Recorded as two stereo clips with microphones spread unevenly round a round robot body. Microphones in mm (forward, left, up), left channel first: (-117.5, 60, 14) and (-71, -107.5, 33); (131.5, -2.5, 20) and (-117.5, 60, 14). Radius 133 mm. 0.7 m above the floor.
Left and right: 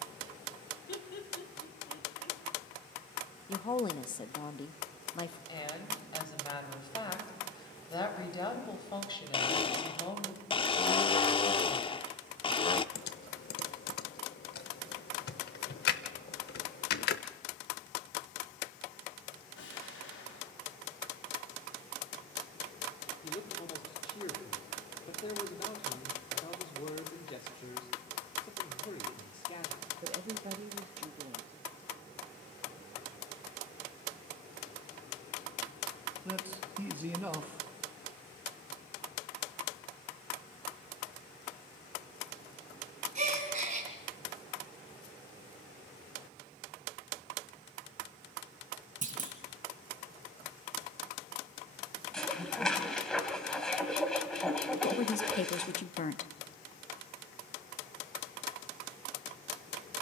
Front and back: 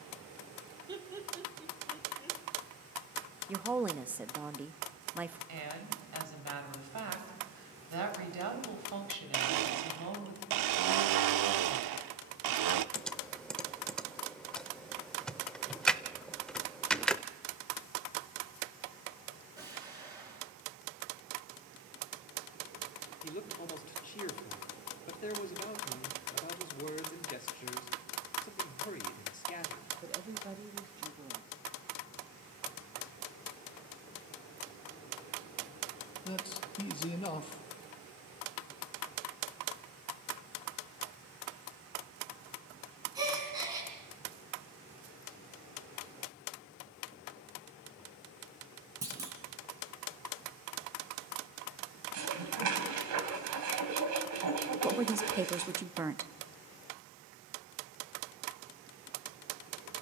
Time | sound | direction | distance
0.9 | laughter | 95° left | 2.5 m
3.5 | a woman speaking | 90° left | 0.7 m
5.5 | a woman speaking | 170° left | 4 m
9.3 | a blender | 170° left | 0.7 m
12.9 | typing on a keyboard | 70° left | 0.5 m
19.6 | an explosion | 90° left | 6 m
23.2 | a man speaking | 45° left | 1.5 m
30.0 | a woman speaking | 125° right | 0.7 m
36.2 | a man speaking | straight ahead | 1.0 m
43.1 | a gasp | 120° right | 3.5 m
49.0 | a clunk | 115° right | 3 m
52.1 | dishes clattering | 165° right | 3 m
54.8 | a woman speaking | 90° left | 0.8 m